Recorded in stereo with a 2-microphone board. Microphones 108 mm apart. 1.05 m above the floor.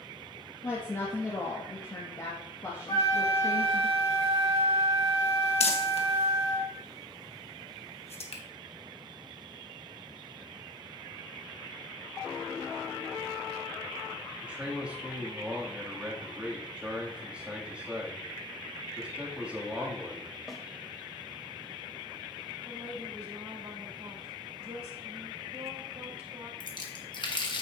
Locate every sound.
0.6 s a woman speaking: 25° left (ahead or behind), 1.6 m
2.9 s a flute: 60° left (ahead or behind), 3 m
5.6 s crumpling: 75° left (ahead or behind), 1.1 m
8.3 s a finger snap: 65° left (ahead or behind), 1.2 m
14.4 s a man speaking: 10° right (ahead or behind), 2 m
20.5 s a snare drum: centre (ahead or behind), 1.1 m
22.6 s a woman speaking: 80° right, 3 m
26.6 s a splash: 45° left (ahead or behind), 1.1 m